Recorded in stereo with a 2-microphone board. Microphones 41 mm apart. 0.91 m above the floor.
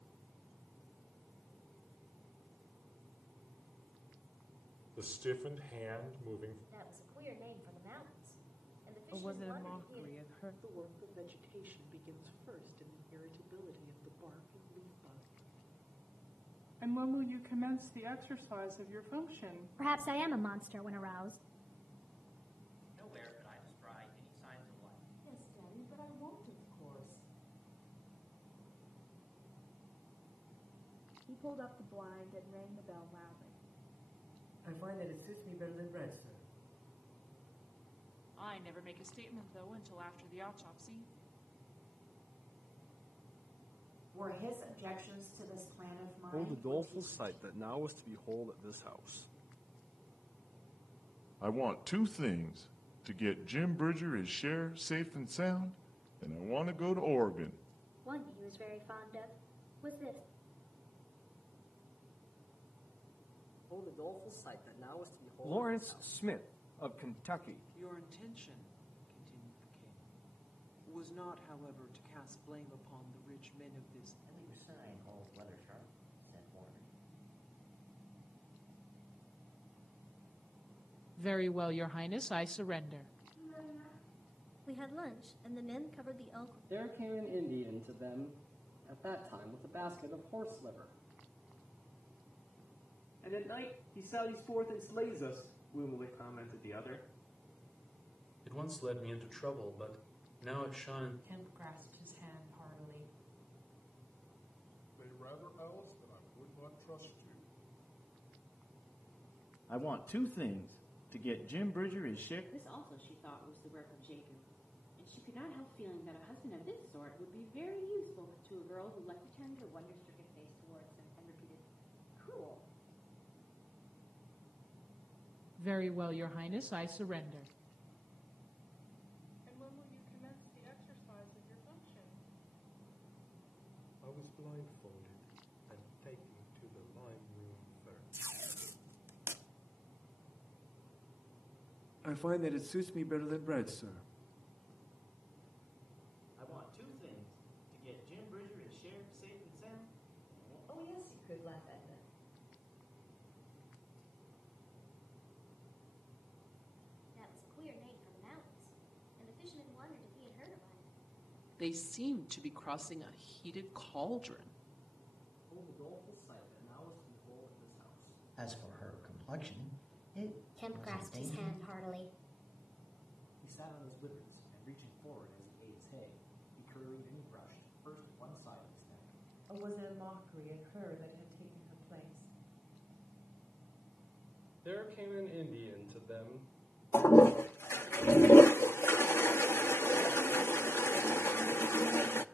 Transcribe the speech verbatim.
The stiffened hand moving. That was a queer name for the mountains. And the or was it a mockery of her? The work of vegetation begins first in the irritability of the bark and leaf bud. And when will you commence the exercise of your function? Perhaps I am a monster when aroused. Nowhere could I descry any signs of life. Yes, Daddy, but I won't, of course. He pulled up the blind and rang the bell loudly. I find that it suits me better than bread, sir. I never make a statement, though, until after the autopsy. Were his objections to this plan of mine? Oh, the doleful sight that now was to behold at this house. I want two things. To get Jim Bridger his share safe and sound, and I want to go to Oregon. One he was very fond of was this. Oh, the doleful sight that now was to behold. Lawrence Smith of Kentucky. Your intention, continued the king, was not, however, to cast blame upon the rich men of this. I think your sign holds weather sharp, said Warner. Very well, Your Highness, I surrender. We had lunch, and the men covered the elk. There came an Indian to them at that time with a basket of horse liver. And at night, he sallies forth and slays us, gloomily commented the other. It once led me into trouble, but now it shines. Kemp grasped his hand heartily. They rather, Alice, that I would not trust you. I want two things. To get Jim Bridger his share. This also, she thought, was the work of Jacob. And she could not help feeling that a husband of this sort would be very useful to a girl who liked to turn her wonder-stricken face towards him and repeated, "Cool." Very well, Your Highness, I surrender. And when will you commence the exercise of your function? I was blindfolded and taken to the lime room first. I find that it suits me better than bread, sir. I want two things. To get Jim Bridger his share safe and sound. Oh, yes, you could laugh at that. They seemed to be crossing a heated cauldron. Oh, the doleful sight that now was to behold at this house. As for her complexion, it Kemp grasped his hand heartily. He sat on his withers, and reaching forward as he ate his hay, he curlied and brushed first one side of his neck. Or was it a mockery of her that had taken her place? There came an Indian to them.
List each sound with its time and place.
5.0 s a man speaking: 35° right (ahead or behind), 3 m
6.7 s a woman speaking: 80° right, 4.5 m
9.1 s a woman speaking: 30° left (ahead or behind), 1.2 m
10.6 s a woman speaking: 45° right (ahead or behind), 2.5 m
16.8 s a woman speaking: 65° right (ahead or behind), 2 m
19.8 s a woman speaking: 40° right (ahead or behind), 0.9 m
22.9 s a man speaking: centre (ahead or behind), 5.5 m
25.2 s a woman speaking: 70° left (ahead or behind), 8.5 m
31.3 s a woman speaking: 20° right (ahead or behind), 1.7 m
34.6 s a man speaking: 50° right (ahead or behind), 5 m
38.4 s a woman speaking: 15° left (ahead or behind), 1.8 m
44.1 s a woman speaking: 65° right (ahead or behind), 10 m
46.3 s a man speaking: 55° right (ahead or behind), 0.5 m
51.4 s a man speaking: 10° left (ahead or behind), 1.0 m
58.0 s a woman speaking: 35° right (ahead or behind), 2.5 m
63.7 s a man speaking: 75° left (ahead or behind), 2 m
65.4 s a man speaking: 50° left (ahead or behind), 1.0 m
67.8 s a woman speaking: 25° left (ahead or behind), 2 m
74.3 s a man speaking: 60° right (ahead or behind), 5.5 m
81.2 s a woman speaking: 20° left (ahead or behind), 0.6 m
83.3 s a child speaking: 25° left (ahead or behind), 7.5 m
84.7 s a woman speaking: 10° left (ahead or behind), 1.8 m
86.7 s a man speaking: 70° right (ahead or behind), 2.0 m
93.2 s a man speaking: 70° left (ahead or behind), 2 m
98.5 s a man speaking: 15° left (ahead or behind), 4 m
101.2 s a woman speaking: 55° right (ahead or behind), 5.5 m
105.0 s a man speaking: 75° left (ahead or behind), 3.5 m
109.7 s a man speaking: 55° left (ahead or behind), 1.3 m
112.5 s a woman speaking: 40° left (ahead or behind), 2 m
119.2 s a woman speaking: 40° left (ahead or behind), 2.5 m
125.6 s a woman speaking: 30° right (ahead or behind), 0.9 m
129.5 s a woman speaking: 40° left (ahead or behind), 4.5 m
134.0 s a man speaking: 45° left (ahead or behind), 3.5 m
138.1 s tape being pulled: 70° right (ahead or behind), 0.8 m
142.0 s a man speaking: centre (ahead or behind), 1.6 m
146.4 s a man speaking: 15° left (ahead or behind), 10 m
150.7 s a woman speaking: 55° left (ahead or behind), 4 m
157.2 s a woman speaking: 10° left (ahead or behind), 8 m
161.6 s a woman speaking: 5° left (ahead or behind), 1.5 m
165.5 s a man speaking: 70° left (ahead or behind), 8 m
168.4 s a man speaking: 15° left (ahead or behind), 5 m
170.6 s a woman speaking: 5° left (ahead or behind), 5 m
173.4 s a man speaking: 75° left (ahead or behind), 7.5 m
179.5 s a woman speaking: 75° right (ahead or behind), 5.5 m
184.7 s a man speaking: 40° right (ahead or behind), 4 m
186.9 s a toilet flushing: 70° left (ahead or behind), 0.7 m